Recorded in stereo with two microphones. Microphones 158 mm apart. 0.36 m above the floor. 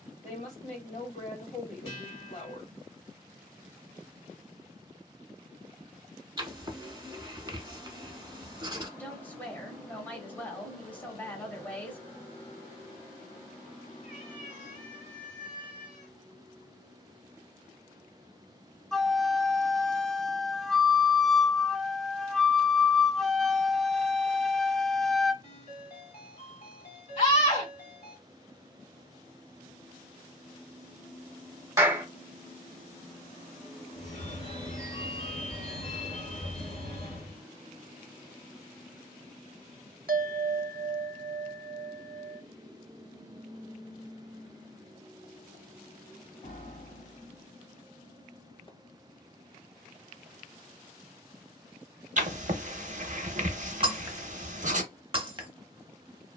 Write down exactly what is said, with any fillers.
They must make no bread holy with wheat flour. Don't swear, though might as well. He was so bad other ways.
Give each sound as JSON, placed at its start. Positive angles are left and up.
{"t": 0.2, "sound": "a woman speaking", "side_deg": 50, "distance_m": 1.7}
{"t": 1.9, "sound": "a guitar", "side_deg": 35, "distance_m": 1.8}
{"t": 6.4, "sound": "writing", "side_deg": -30, "distance_m": 0.7}
{"t": 9.0, "sound": "a woman speaking", "side_deg": 10, "distance_m": 1.3}
{"t": 14.0, "sound": "a cat meowing", "side_deg": 55, "distance_m": 1.4}
{"t": 18.9, "sound": "a flute", "side_deg": 0, "distance_m": 0.6}
{"t": 25.4, "sound": "a ringtone", "side_deg": 50, "distance_m": 1.6}
{"t": 27.2, "sound": "a scream", "side_deg": 40, "distance_m": 1.8}
{"t": 31.8, "sound": "a clap", "side_deg": -20, "distance_m": 1.1}
{"t": 33.9, "sound": "a phone ringing", "side_deg": 50, "distance_m": 1.6}
{"t": 40.1, "sound": "a bell", "side_deg": -65, "distance_m": 0.5}
{"t": 46.4, "sound": "a piano", "side_deg": 65, "distance_m": 1.6}
{"t": 48.7, "sound": "a splash", "side_deg": 30, "distance_m": 0.5}
{"t": 52.2, "sound": "writing", "side_deg": -50, "distance_m": 0.6}
{"t": 53.8, "sound": "breaking glass", "side_deg": -35, "distance_m": 0.6}